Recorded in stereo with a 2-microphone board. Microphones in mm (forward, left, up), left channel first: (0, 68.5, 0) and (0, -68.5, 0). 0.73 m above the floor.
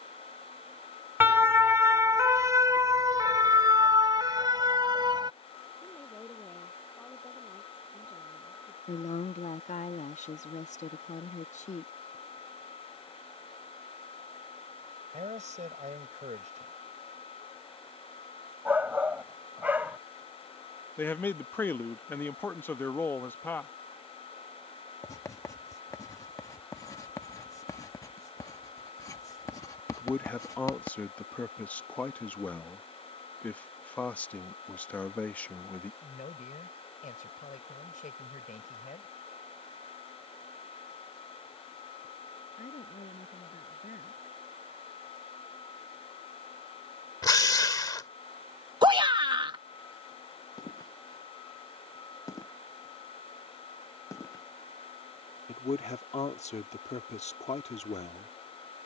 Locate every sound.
1.2 s a siren: 15° right (ahead or behind); by 5.3 s 30° right (ahead or behind)
5.8 s a woman speaking: 10° left (ahead or behind)
8.9 s a woman speaking: 60° left (ahead or behind)
15.1 s a man speaking: 60° right (ahead or behind)
18.6 s a shout: 10° right (ahead or behind)
21.0 s a man speaking: 15° left (ahead or behind)
25.0 s writing: 25° left (ahead or behind)
29.9 s a man speaking: 10° left (ahead or behind)
36.0 s a man speaking: 70° left (ahead or behind)
42.6 s a woman speaking: 75° left (ahead or behind)
47.2 s a drill: 25° left (ahead or behind)
48.8 s a shout: 35° right (ahead or behind)
50.6 s footsteps: 25° left (ahead or behind); by 54.5 s 20° left (ahead or behind)
55.5 s a man speaking: 50° left (ahead or behind)